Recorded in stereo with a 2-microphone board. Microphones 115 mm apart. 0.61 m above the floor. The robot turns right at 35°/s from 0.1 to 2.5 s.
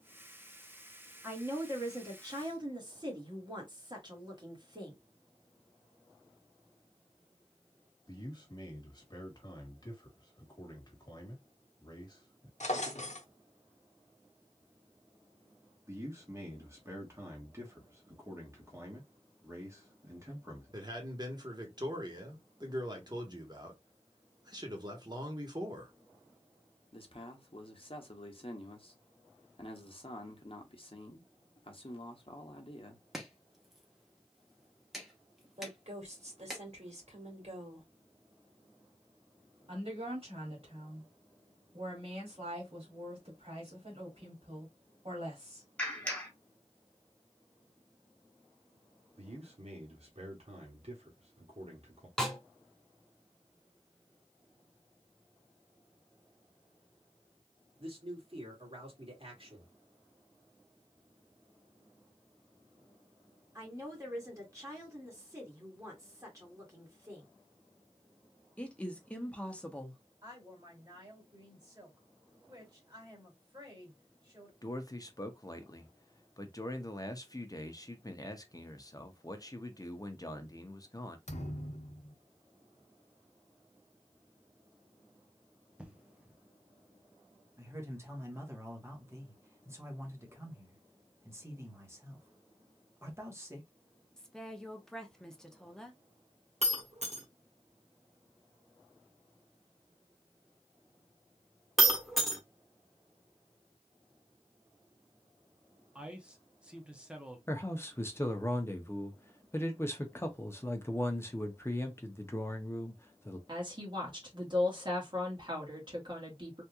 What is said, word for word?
I know there isn't a child in the city who wants such a looking thing. The use made of spare time differs according to climate, race. The use made of spare time differs according to climate, race, and temperament. If it hadn't been for Victoria, the girl I told you about, I should have left long before. This path was excessively sinuous, and as the sun could not be seen, I soon lost all idea. Like ghosts, the centuries come and go. Underground Chinatown, where a man's life was worth the price of an opium pill or less. The use made of spare time differs according to climate. This new fear aroused me to action. I know there isn't a child in the city who wants such a looking thing. It is impossible. I wore my Nile green silk, which I am afraid showed... Dorothy spoke lightly, but during the last few days she'd been asking herself what she would do when John Dean was gone. I heard him tell my mother all about thee, and so I wanted to come here and see thee myself. Art thou sick? Spare your breath, Mister Toller. Ice seemed to settle. Her house was still a rendezvous, but it was for couples like the ones who had preempted the drawing room. The... As he watched, the dull saffron powder took on a deeper...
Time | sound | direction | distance
1.2 | a woman speaking | 155° right | 1.5 m
8.1 | a man speaking | 35° left (ahead or behind) | 1.4 m
12.6 | a drawer | 75° left (ahead or behind) | 0.8 m
15.9 | a man speaking | 25° right (ahead or behind) | 1.2 m
20.7 | a man speaking | 35° right (ahead or behind) | 1.2 m
26.9 | a man speaking | 50° left (ahead or behind) | 1.0 m
33.1 | chopping | centre (ahead or behind) | 1.1 m
35.6 | a woman speaking | 65° right (ahead or behind) | 2 m
39.7 | a woman speaking | 55° right (ahead or behind) | 1.8 m
45.8 | a clap | 10° left (ahead or behind) | 1.4 m
49.2 | a man speaking | 60° right (ahead or behind) | 1.3 m
52.2 | a snare drum | 5° left (ahead or behind) | 1.2 m
57.8 | a man speaking | 50° right (ahead or behind) | 2 m
63.5 | a woman speaking | 25° right (ahead or behind) | 1.9 m
68.6 | a woman speaking | 10° left (ahead or behind) | 0.8 m
70.2 | a woman speaking | 35° right (ahead or behind) | 2.5 m
74.6 | a man speaking | 30° left (ahead or behind) | 0.7 m
81.3 | a thud | 75° left (ahead or behind) | 0.8 m
85.8 | an explosion | 10° right (ahead or behind) | 0.8 m
87.6 | a man speaking | 25° right (ahead or behind) | 1.2 m
94.2 | a woman speaking | 5° left (ahead or behind) | 0.7 m
96.6 | breaking glass | 70° right (ahead or behind) | 1.1 m
101.8 | breaking glass | centre (ahead or behind) | 1.2 m
106.0 | a man speaking | 10° right (ahead or behind) | 0.7 m
107.5 | a man speaking | 20° left (ahead or behind) | 0.8 m
113.5 | a woman speaking | 40° right (ahead or behind) | 1.4 m